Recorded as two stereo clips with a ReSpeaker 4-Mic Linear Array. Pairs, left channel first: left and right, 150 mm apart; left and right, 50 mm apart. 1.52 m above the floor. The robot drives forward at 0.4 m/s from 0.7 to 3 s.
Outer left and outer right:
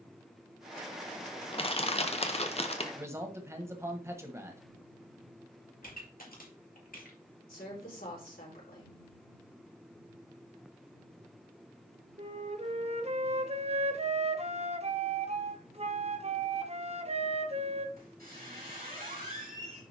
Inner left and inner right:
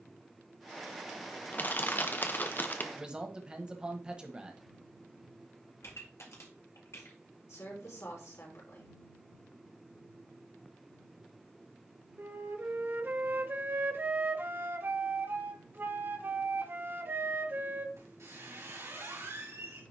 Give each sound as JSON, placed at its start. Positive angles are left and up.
{"t": 1.5, "sound": "crushing", "side_deg": 40, "distance_m": 0.8}
{"t": 2.9, "sound": "a man speaking", "side_deg": -15, "distance_m": 1.5}
{"t": 5.8, "sound": "a pop", "side_deg": 70, "distance_m": 1.9}
{"t": 7.5, "sound": "a woman speaking", "side_deg": 85, "distance_m": 4.0}
{"t": 12.2, "sound": "a flute", "side_deg": -45, "distance_m": 0.8}
{"t": 18.0, "sound": "a squeak", "side_deg": -75, "distance_m": 5.0}